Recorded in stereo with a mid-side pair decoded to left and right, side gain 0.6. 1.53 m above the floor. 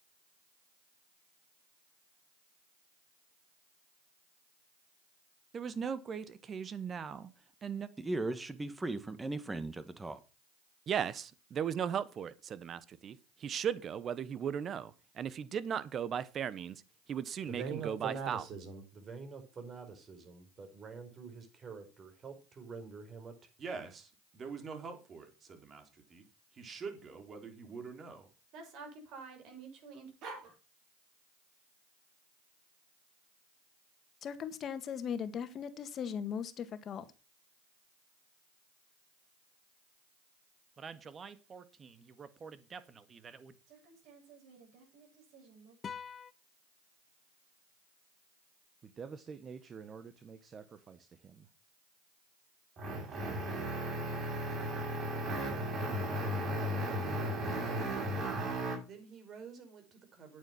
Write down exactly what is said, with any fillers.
There was no great occasion now, and no The ears should be free from any fringe at the top. Yes, there was no help for it, said the Master Thief. He should go whether he would or no, and if he did not go by fair means, he would soon the make him go by foul. The vein of fanaticism that ran through his character helped to render him a... T yes, there was no help for it, said the Master Thief. He should go whether he would or no. Thus occupied and mutually... Circumstances made a definite decision most difficult. But on July fourteenth, he reported definitely that it would... Circumstances made a definite decision most... We devastate nature in order to make sacrifice to him. Then he rose and went to the cupboard.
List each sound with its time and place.
5.5 s a woman speaking: 35° right, 1.4 m
8.0 s a man speaking: 15° right, 1.9 m
10.9 s a man speaking: 40° right, 1.2 m
17.4 s a man speaking: 55° right, 5 m
18.9 s a man speaking: 35° right, 5 m
23.6 s a man speaking: 35° right, 4.5 m
28.5 s a woman speaking: 65° right, 6.5 m
30.2 s a dog barking: 65° right, 8.5 m
34.2 s a woman speaking: 45° left, 1.8 m
40.8 s a man speaking: 35° right, 1.8 m
43.7 s a woman speaking: 65° right, 7.5 m
45.8 s a guitar: 35° left, 0.7 m
48.8 s a man speaking: 35° right, 1.5 m
52.8 s a drill: 45° right, 7 m
58.9 s a woman speaking: 45° right, 5.5 m